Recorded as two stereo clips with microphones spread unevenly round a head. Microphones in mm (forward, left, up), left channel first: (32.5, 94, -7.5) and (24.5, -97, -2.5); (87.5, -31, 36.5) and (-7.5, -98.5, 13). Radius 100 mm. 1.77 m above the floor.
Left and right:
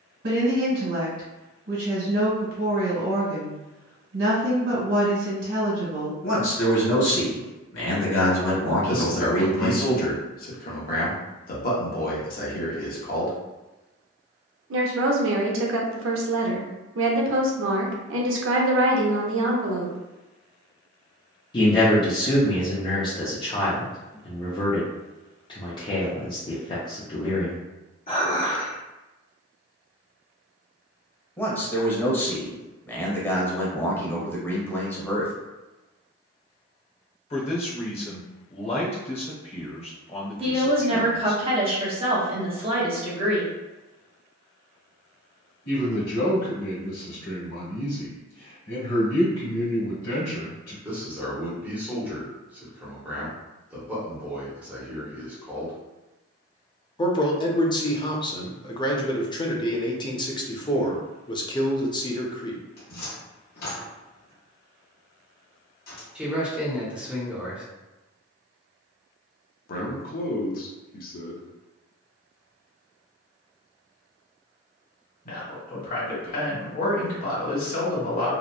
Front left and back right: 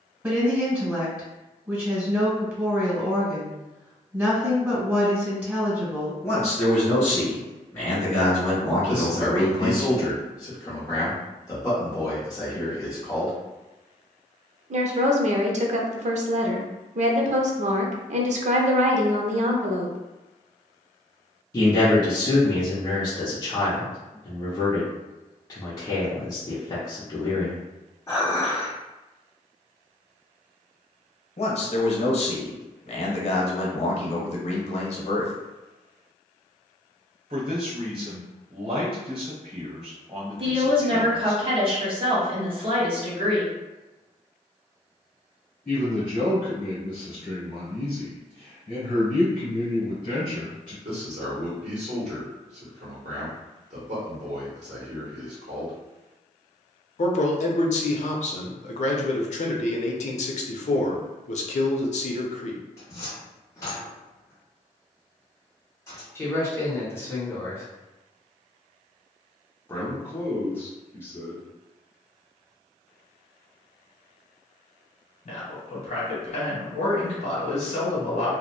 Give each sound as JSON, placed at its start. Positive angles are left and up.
{"t": 0.2, "sound": "a woman speaking", "azimuth_deg": -65, "distance_m": 1.4}
{"t": 6.2, "sound": "a man speaking", "azimuth_deg": 110, "distance_m": 1.6}
{"t": 8.9, "sound": "a man speaking", "azimuth_deg": 75, "distance_m": 0.8}
{"t": 14.7, "sound": "a woman speaking", "azimuth_deg": -120, "distance_m": 0.6}
{"t": 21.5, "sound": "a man speaking", "azimuth_deg": 35, "distance_m": 0.6}
{"t": 28.1, "sound": "dishes clattering", "azimuth_deg": 75, "distance_m": 1.2}
{"t": 31.4, "sound": "a man speaking", "azimuth_deg": 10, "distance_m": 0.9}
{"t": 37.3, "sound": "a man speaking", "azimuth_deg": 150, "distance_m": 0.7}
{"t": 40.4, "sound": "a woman speaking", "azimuth_deg": -125, "distance_m": 0.7}
{"t": 45.6, "sound": "a man speaking", "azimuth_deg": 80, "distance_m": 1.2}
{"t": 50.9, "sound": "a man speaking", "azimuth_deg": -170, "distance_m": 0.8}
{"t": 57.0, "sound": "a man speaking", "azimuth_deg": 20, "distance_m": 0.6}
{"t": 62.8, "sound": "a cupboard door", "azimuth_deg": 90, "distance_m": 1.0}
{"t": 66.2, "sound": "a man speaking", "azimuth_deg": -10, "distance_m": 0.9}
{"t": 69.7, "sound": "a man speaking", "azimuth_deg": 90, "distance_m": 0.6}
{"t": 75.2, "sound": "a man speaking", "azimuth_deg": 45, "distance_m": 1.5}